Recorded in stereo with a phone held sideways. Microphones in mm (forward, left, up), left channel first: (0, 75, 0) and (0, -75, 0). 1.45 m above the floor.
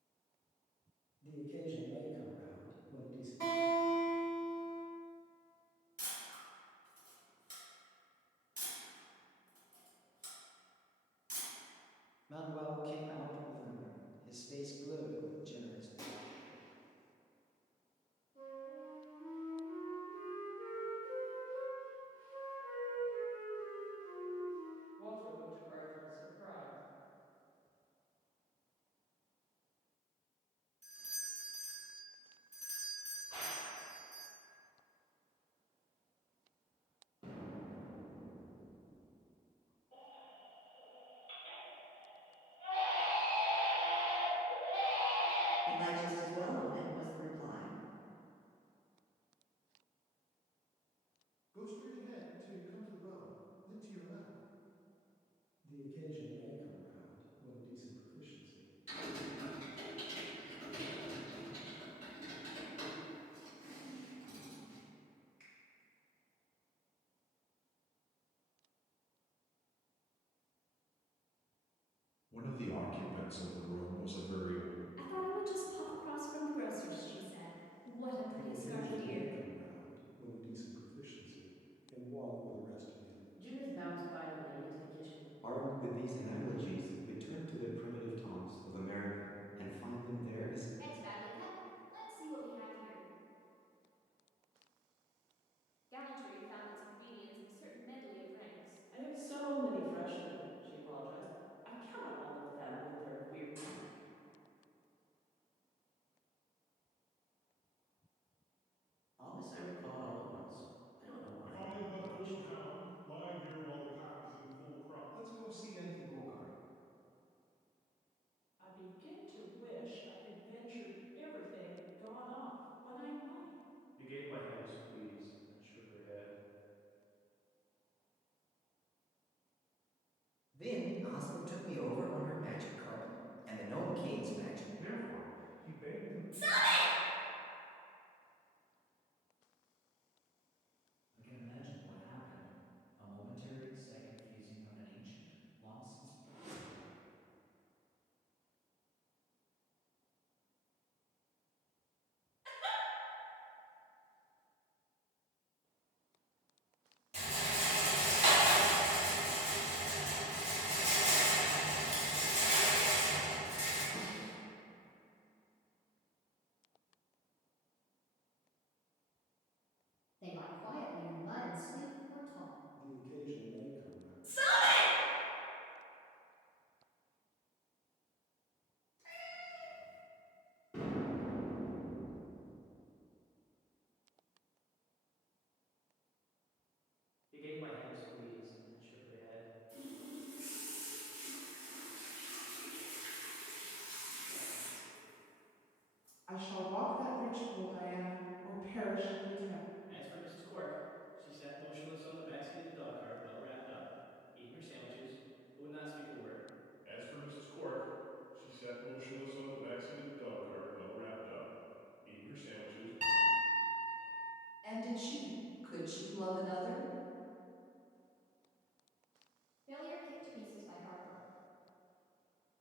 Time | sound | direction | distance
1.2 | a man speaking | 55° left (ahead or behind) | 0.7 m
3.4 | a guitar | 20° left (ahead or behind) | 1.9 m
6.0 | a camera shutter | 60° right (ahead or behind) | 1.3 m
12.3 | a man speaking | centre (ahead or behind) | 0.6 m
16.0 | a gunshot | 25° left (ahead or behind) | 0.5 m
18.4 | a flute | 55° left (ahead or behind) | 1.6 m
25.0 | a woman speaking | 10° right (ahead or behind) | 1.4 m
30.8 | a doorbell | 50° right (ahead or behind) | 0.7 m
33.3 | a gunshot | 10° right (ahead or behind) | 1.2 m
37.2 | an explosion | 30° right (ahead or behind) | 0.6 m
39.9 | a baby crying | 55° left (ahead or behind) | 1.4 m
45.7 | a woman speaking | 85° right | 1.0 m
51.5 | a man speaking | 20° left (ahead or behind) | 0.6 m
55.6 | a man speaking | 40° right (ahead or behind) | 1.3 m
58.9 | typing on a keyboard | 50° left (ahead or behind) | 1.7 m
65.4 | a finger snap | 5° right (ahead or behind) | 1.5 m
72.3 | a man speaking | 45° left (ahead or behind) | 0.5 m
75.0 | a woman speaking | 80° left | 0.6 m
78.3 | a man speaking | 15° right (ahead or behind) | 0.5 m
83.4 | a woman speaking | 15° left (ahead or behind) | 0.7 m
85.4 | a man speaking | 40° left (ahead or behind) | 0.6 m
90.8 | a woman speaking | 75° right (ahead or behind) | 0.8 m
95.9 | a woman speaking | 20° left (ahead or behind) | 0.6 m
98.9 | a woman speaking | 5° right (ahead or behind) | 1.3 m
103.5 | a gunshot | 15° right (ahead or behind) | 0.7 m
109.2 | a man speaking | 5° left (ahead or behind) | 1.1 m
111.5 | a man speaking | 40° left (ahead or behind) | 1.8 m
115.1 | a man speaking | centre (ahead or behind) | 1.9 m
118.6 | a woman speaking | 55° left (ahead or behind) | 1.4 m
124.0 | a man speaking | 50° left (ahead or behind) | 1.8 m
130.5 | a man speaking | 5° left (ahead or behind) | 0.6 m
134.8 | a man speaking | 25° right (ahead or behind) | 1.3 m
136.3 | a shout | 35° right (ahead or behind) | 0.5 m
141.1 | a man speaking | 50° left (ahead or behind) | 1.8 m
146.2 | a whoosh | 50° right (ahead or behind) | 0.6 m
152.4 | a giggle | centre (ahead or behind) | 1.1 m
157.1 | a rattle | 45° right (ahead or behind) | 0.8 m
163.9 | a snare drum | 20° right (ahead or behind) | 1.4 m
170.2 | a woman speaking | 50° left (ahead or behind) | 0.5 m
172.8 | a man speaking | 70° left (ahead or behind) | 0.8 m
174.2 | a shout | 35° right (ahead or behind) | 1.3 m
179.0 | a cat meowing | 20° right (ahead or behind) | 1.5 m
180.7 | an explosion | 15° left (ahead or behind) | 1.8 m
187.3 | a man speaking | 45° left (ahead or behind) | 1.0 m
189.7 | a running tap | 40° left (ahead or behind) | 1.7 m
196.3 | a woman speaking | 15° left (ahead or behind) | 1.9 m
199.9 | a man speaking | centre (ahead or behind) | 1.9 m
206.8 | a man speaking | 70° right (ahead or behind) | 1.0 m
213.0 | a piano | 55° right (ahead or behind) | 0.6 m
214.6 | a woman speaking | centre (ahead or behind) | 1.2 m
219.7 | a woman speaking | 45° right (ahead or behind) | 0.7 m